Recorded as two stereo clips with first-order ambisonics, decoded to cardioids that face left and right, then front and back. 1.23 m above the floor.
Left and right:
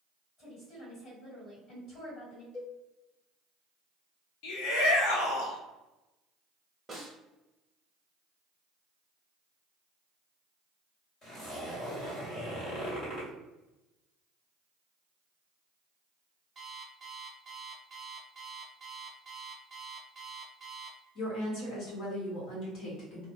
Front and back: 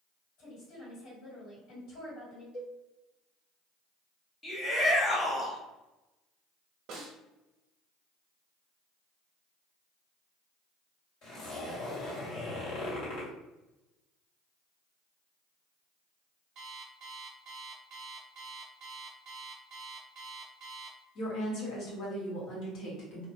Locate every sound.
0.4 s a woman speaking: 30° left, 1.6 m
2.5 s a cowbell: 60° left, 1.4 m
4.4 s a shout: 85° left, 1.0 m
6.9 s a snare drum: 170° right, 0.7 m
11.2 s a zipper: 40° left, 1.6 m
16.6 s an alarm clock: 165° right, 0.9 m
21.1 s a woman speaking: 40° left, 1.3 m